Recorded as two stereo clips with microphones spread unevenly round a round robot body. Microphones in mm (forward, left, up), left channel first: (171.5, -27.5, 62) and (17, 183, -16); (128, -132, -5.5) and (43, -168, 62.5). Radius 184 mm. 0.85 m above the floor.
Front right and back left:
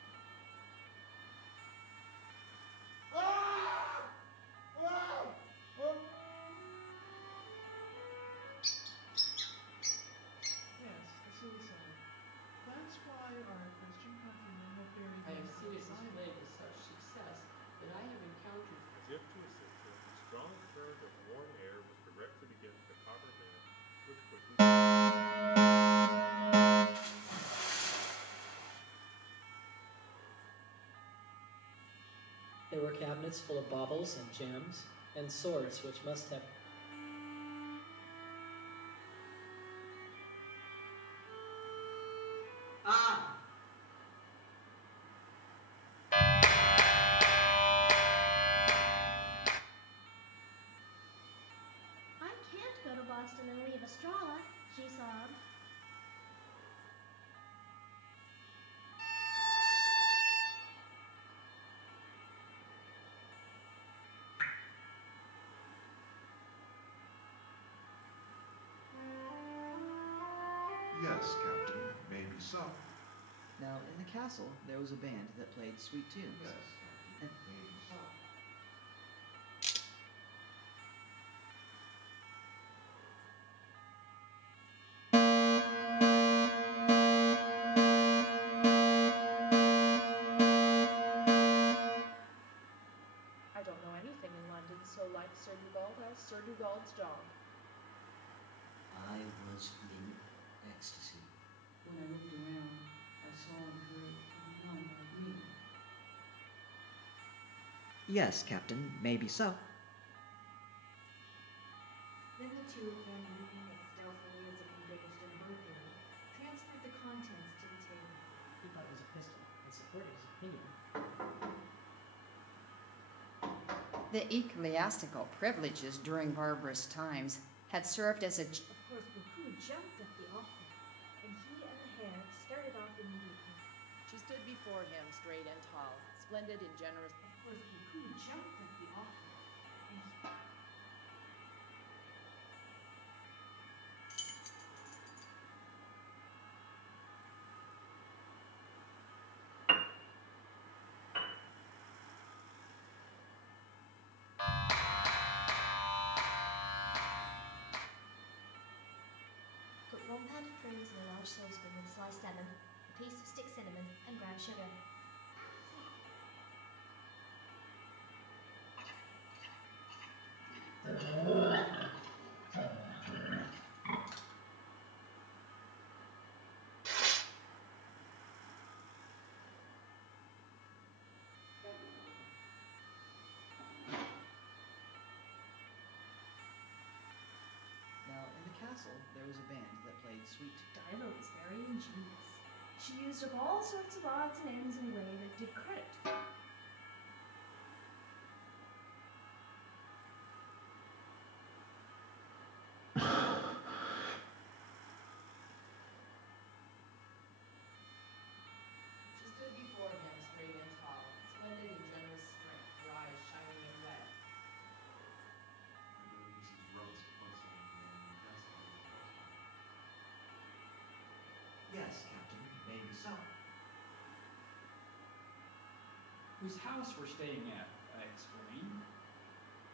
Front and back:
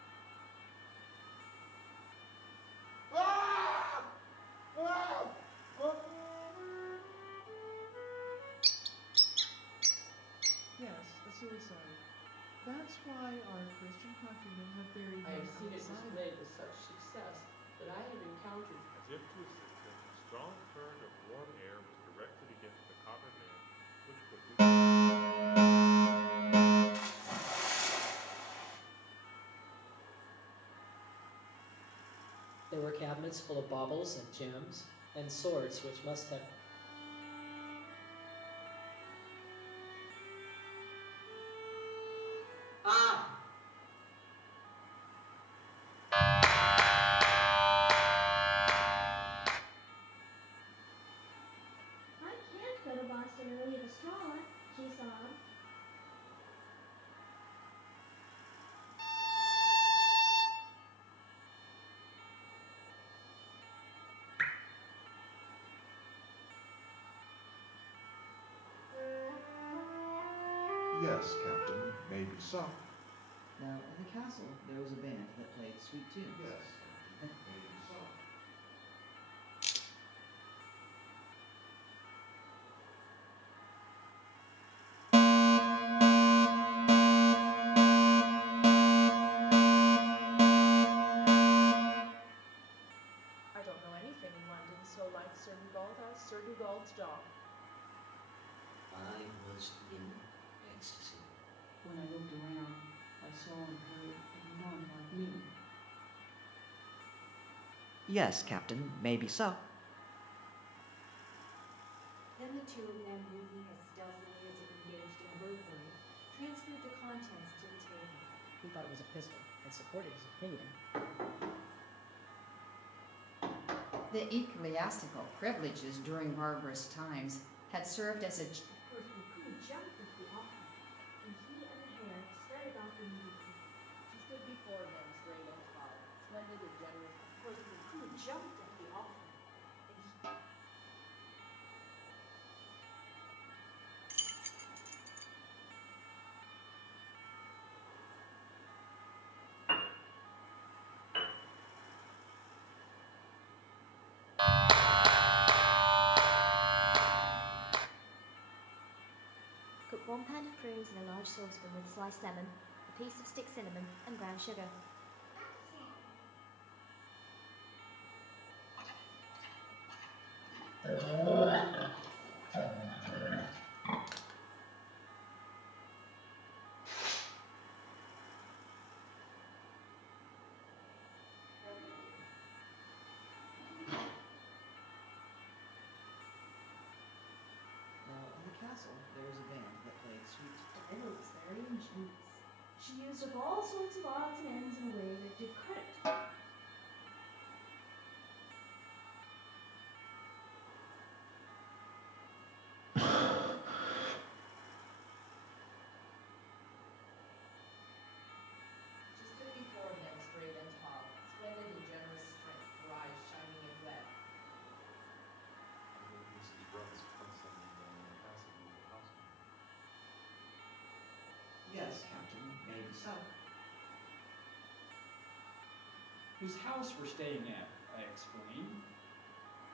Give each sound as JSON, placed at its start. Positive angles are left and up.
{"t": 3.1, "sound": "a scream", "azimuth_deg": -50, "distance_m": 3.0}
{"t": 6.0, "sound": "a flute", "azimuth_deg": -100, "distance_m": 2.0}
{"t": 8.6, "sound": "a bird", "azimuth_deg": -110, "distance_m": 0.7}
{"t": 10.8, "sound": "a woman speaking", "azimuth_deg": -75, "distance_m": 1.4}
{"t": 15.2, "sound": "a woman speaking", "azimuth_deg": -85, "distance_m": 3.0}
{"t": 18.9, "sound": "a man speaking", "azimuth_deg": -5, "distance_m": 1.1}
{"t": 24.6, "sound": "a fire alarm", "azimuth_deg": 165, "distance_m": 1.8}
{"t": 26.9, "sound": "a splash", "azimuth_deg": -55, "distance_m": 4.0}
{"t": 32.7, "sound": "a man speaking", "azimuth_deg": 15, "distance_m": 2.0}
{"t": 36.6, "sound": "a violin", "azimuth_deg": -175, "distance_m": 5.0}
{"t": 42.8, "sound": "a scream", "azimuth_deg": -130, "distance_m": 2.5}
{"t": 46.1, "sound": "a clap", "azimuth_deg": 20, "distance_m": 0.5}
{"t": 52.2, "sound": "a woman speaking", "azimuth_deg": 150, "distance_m": 0.7}
{"t": 59.0, "sound": "a violin", "azimuth_deg": -15, "distance_m": 1.2}
{"t": 64.4, "sound": "dripping", "azimuth_deg": -80, "distance_m": 2.5}
{"t": 68.9, "sound": "a flute", "azimuth_deg": -140, "distance_m": 1.6}
{"t": 70.9, "sound": "a man speaking", "azimuth_deg": -10, "distance_m": 1.6}
{"t": 73.6, "sound": "a man speaking", "azimuth_deg": 160, "distance_m": 0.6}
{"t": 76.3, "sound": "a man speaking", "azimuth_deg": -155, "distance_m": 3.0}
{"t": 79.6, "sound": "a crack", "azimuth_deg": 0, "distance_m": 0.8}
{"t": 85.1, "sound": "a fire alarm", "azimuth_deg": -130, "distance_m": 1.5}
{"t": 93.5, "sound": "a woman speaking", "azimuth_deg": 10, "distance_m": 1.3}
{"t": 98.9, "sound": "a man speaking", "azimuth_deg": -175, "distance_m": 2.5}
{"t": 101.8, "sound": "a woman speaking", "azimuth_deg": -70, "distance_m": 2.5}
{"t": 108.1, "sound": "a man speaking", "azimuth_deg": 0, "distance_m": 0.5}
{"t": 112.4, "sound": "a woman speaking", "azimuth_deg": -130, "distance_m": 2.5}
{"t": 118.6, "sound": "a man speaking", "azimuth_deg": -50, "distance_m": 0.8}
{"t": 120.9, "sound": "knocking", "azimuth_deg": -145, "distance_m": 1.7}
{"t": 124.1, "sound": "a woman speaking", "azimuth_deg": 60, "distance_m": 0.8}
{"t": 128.7, "sound": "a woman speaking", "azimuth_deg": 100, "distance_m": 1.1}
{"t": 134.1, "sound": "a woman speaking", "azimuth_deg": 105, "distance_m": 0.6}
{"t": 137.2, "sound": "a woman speaking", "azimuth_deg": -70, "distance_m": 3.0}
{"t": 140.2, "sound": "a snare drum", "azimuth_deg": -175, "distance_m": 0.9}
{"t": 144.1, "sound": "keys jangling", "azimuth_deg": -75, "distance_m": 0.5}
{"t": 149.7, "sound": "a piano", "azimuth_deg": 70, "distance_m": 1.2}
{"t": 151.1, "sound": "a piano", "azimuth_deg": -150, "distance_m": 2.0}
{"t": 154.4, "sound": "a clap", "azimuth_deg": -95, "distance_m": 0.5}
{"t": 159.9, "sound": "a woman speaking", "azimuth_deg": -60, "distance_m": 1.3}
{"t": 165.3, "sound": "a child speaking", "azimuth_deg": -115, "distance_m": 4.5}
{"t": 168.8, "sound": "chewing", "azimuth_deg": -25, "distance_m": 2.5}
{"t": 174.1, "sound": "crushing", "azimuth_deg": -55, "distance_m": 1.2}
{"t": 176.8, "sound": "tearing paper", "azimuth_deg": 85, "distance_m": 0.8}
{"t": 181.6, "sound": "a drawer", "azimuth_deg": -135, "distance_m": 4.0}
{"t": 188.1, "sound": "a man speaking", "azimuth_deg": 175, "distance_m": 1.0}
{"t": 190.7, "sound": "a woman speaking", "azimuth_deg": 155, "distance_m": 1.6}
{"t": 196.1, "sound": "a snare drum", "azimuth_deg": -55, "distance_m": 1.5}
{"t": 202.9, "sound": "breathing", "azimuth_deg": -150, "distance_m": 0.9}
{"t": 209.2, "sound": "a woman speaking", "azimuth_deg": -165, "distance_m": 5.5}
{"t": 215.9, "sound": "a man speaking", "azimuth_deg": -70, "distance_m": 3.5}
{"t": 221.7, "sound": "a man speaking", "azimuth_deg": -160, "distance_m": 4.5}
{"t": 226.4, "sound": "a man speaking", "azimuth_deg": -135, "distance_m": 1.9}